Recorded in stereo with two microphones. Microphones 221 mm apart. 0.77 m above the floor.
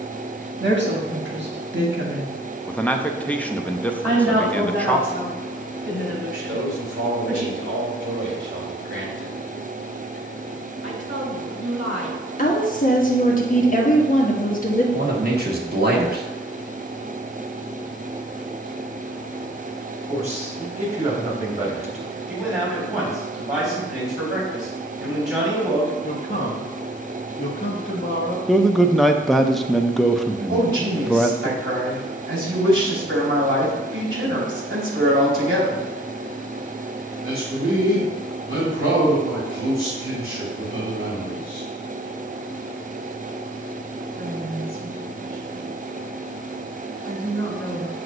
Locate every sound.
0.6 s a woman speaking: 55° right (ahead or behind), 1.6 m
2.7 s a man speaking: 5° left (ahead or behind), 0.6 m
4.0 s a woman speaking: 45° right (ahead or behind), 3 m
6.4 s a man speaking: 55° right (ahead or behind), 2.5 m
10.8 s a woman speaking: 35° right (ahead or behind), 2.5 m
12.4 s a woman speaking: 40° left (ahead or behind), 1.2 m
14.9 s a man speaking: 45° right (ahead or behind), 1.5 m
20.1 s a man speaking: 30° right (ahead or behind), 3 m
22.3 s a man speaking: 15° right (ahead or behind), 2 m
26.0 s a man speaking: 35° left (ahead or behind), 1.2 m
28.5 s a man speaking: centre (ahead or behind), 0.5 m
30.5 s a man speaking: 60° right (ahead or behind), 3 m
37.2 s a man speaking: 60° right (ahead or behind), 2 m
44.2 s a woman speaking: 65° right (ahead or behind), 2.5 m